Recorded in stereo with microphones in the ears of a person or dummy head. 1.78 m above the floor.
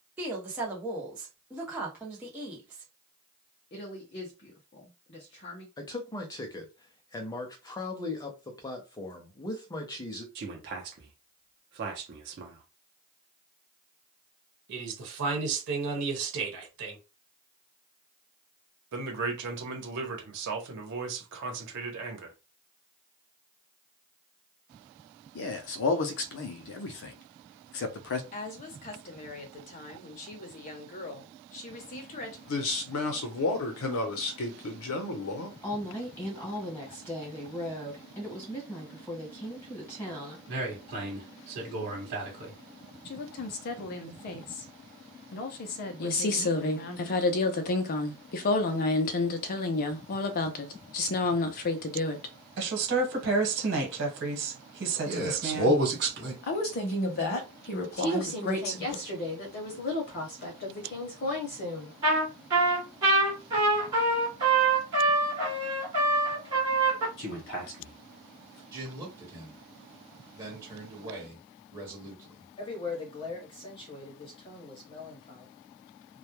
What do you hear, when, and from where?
0.2 s a woman speaking: 10° right (ahead or behind), 0.9 m
3.7 s a woman speaking: 25° left (ahead or behind), 0.5 m
5.8 s a man speaking: 20° left (ahead or behind), 0.6 m
10.3 s a man speaking: 45° right (ahead or behind), 0.6 m
14.7 s a man speaking: 70° right (ahead or behind), 1.3 m
18.9 s a man speaking: 65° right (ahead or behind), 0.9 m
25.4 s a man speaking: 60° left (ahead or behind), 0.6 m
28.3 s a woman speaking: 45° left (ahead or behind), 0.8 m
32.5 s a man speaking: 75° left (ahead or behind), 0.8 m
35.6 s a woman speaking: 15° left (ahead or behind), 1.4 m
40.5 s a man speaking: 70° right (ahead or behind), 1.2 m
43.0 s a woman speaking: 50° left (ahead or behind), 0.5 m
46.0 s a woman speaking: 50° left (ahead or behind), 0.5 m
52.6 s a woman speaking: 55° right (ahead or behind), 1.4 m
55.0 s a man speaking: 55° right (ahead or behind), 1.3 m
56.4 s a woman speaking: 50° left (ahead or behind), 0.7 m
58.0 s a woman speaking: 45° left (ahead or behind), 0.9 m
62.0 s a trumpet: 20° right (ahead or behind), 1.5 m
67.2 s a man speaking: 40° left (ahead or behind), 1.0 m
68.7 s a man speaking: 10° right (ahead or behind), 1.0 m
72.6 s a man speaking: 30° left (ahead or behind), 1.1 m